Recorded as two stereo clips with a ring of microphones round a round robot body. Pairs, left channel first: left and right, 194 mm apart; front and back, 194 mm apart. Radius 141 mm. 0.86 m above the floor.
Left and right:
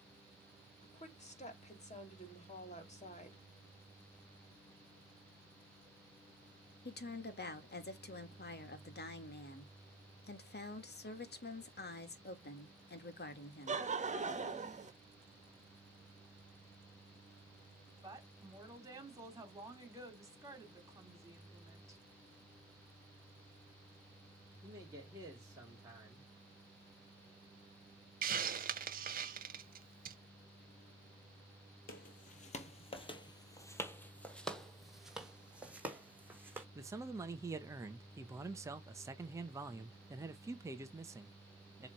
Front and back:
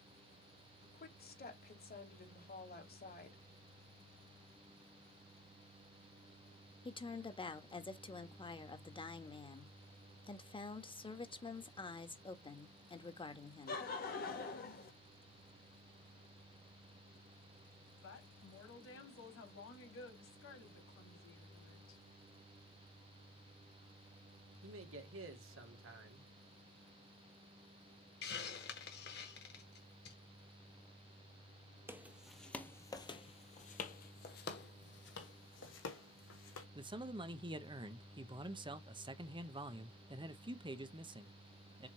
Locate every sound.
0.8 s a woman speaking: 35° left, 2.5 m
6.8 s a woman speaking: 65° left, 1.5 m
13.7 s laughter: 40° right, 1.5 m
18.0 s a woman speaking: 15° right, 2.5 m
24.6 s a man speaking: 170° right, 1.6 m
28.2 s a hiss: 50° right, 0.7 m
31.9 s footsteps: 105° left, 1.1 m; by 36.6 s 10° right, 2 m
36.8 s a man speaking: 150° right, 0.6 m